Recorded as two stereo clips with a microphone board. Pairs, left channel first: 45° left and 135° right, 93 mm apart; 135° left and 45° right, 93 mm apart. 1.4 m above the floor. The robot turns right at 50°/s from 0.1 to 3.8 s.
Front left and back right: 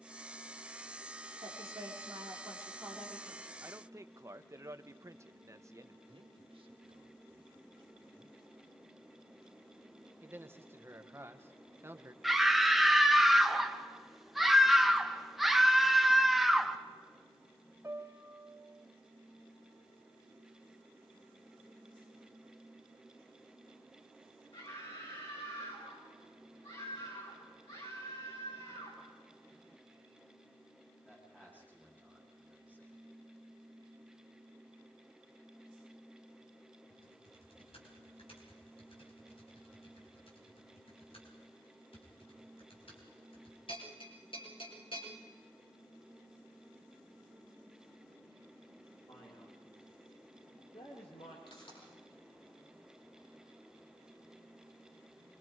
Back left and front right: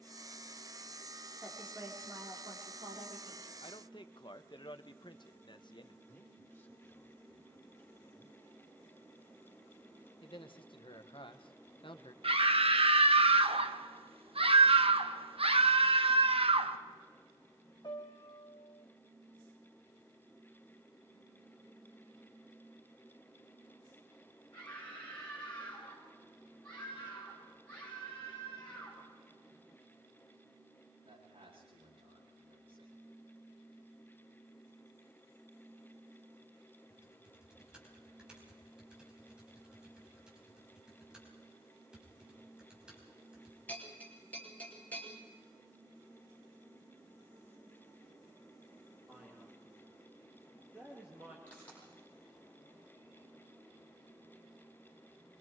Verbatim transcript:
That dismayed smile once recalled everything. I don't think, Clark, that it ought to be printed, Nancy, and... He then assisted her across, found her... That is my...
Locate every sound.
1.4 s a woman speaking: 135° right, 4 m; by 3.5 s 30° right, 4 m
3.6 s a man speaking: 160° left, 0.9 m; by 6.0 s 170° left, 0.9 m
6.1 s a man speaking: 160° right, 2.5 m
10.2 s a man speaking: 160° left, 1.4 m
12.2 s a scream: 45° right, 1.4 m
17.8 s a piano: 165° left, 1.9 m
24.5 s a scream: 65° left, 5.5 m
31.1 s a man speaking: 25° right, 8 m
36.9 s typing on a keyboard: 35° left, 4.5 m
43.7 s a bell: 60° left, 4.5 m
49.1 s a man speaking: 35° left, 3 m
51.5 s a pop: 60° left, 9.5 m